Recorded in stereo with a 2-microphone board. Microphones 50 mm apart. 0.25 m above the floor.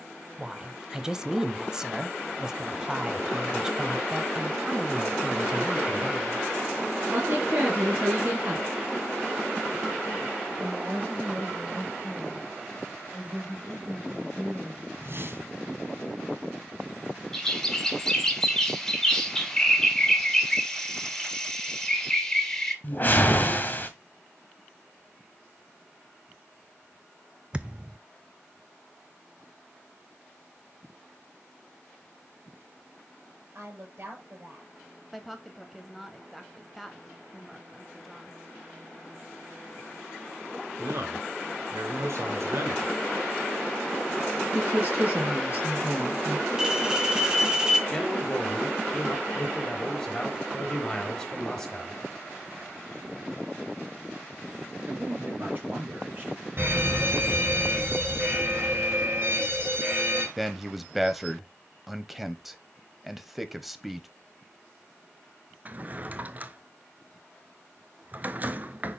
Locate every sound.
0.4 s a woman speaking: 15° right (ahead or behind), 1.0 m
7.1 s a woman speaking: 35° right (ahead or behind), 4 m
10.6 s a woman speaking: 35° right (ahead or behind), 6 m
14.9 s a whoosh: 50° right (ahead or behind), 1.2 m
17.3 s a bird: 10° left (ahead or behind), 3 m
22.8 s a whoosh: 35° left (ahead or behind), 1.7 m
27.5 s a thud: 20° right (ahead or behind), 0.6 m
33.5 s a woman speaking: 45° right (ahead or behind), 6 m
35.1 s a woman speaking: centre (ahead or behind), 1.3 m
40.8 s a man speaking: 60° right (ahead or behind), 3 m
44.5 s a woman speaking: 35° right (ahead or behind), 5 m
46.6 s a bell: 10° right (ahead or behind), 2 m
47.9 s a man speaking: 20° left (ahead or behind), 4 m
54.9 s a man speaking: 40° right (ahead or behind), 5 m
56.6 s a fire alarm: 45° right (ahead or behind), 5.5 m
60.4 s a man speaking: 5° right (ahead or behind), 1.2 m
65.7 s a drawer: 35° right (ahead or behind), 0.8 m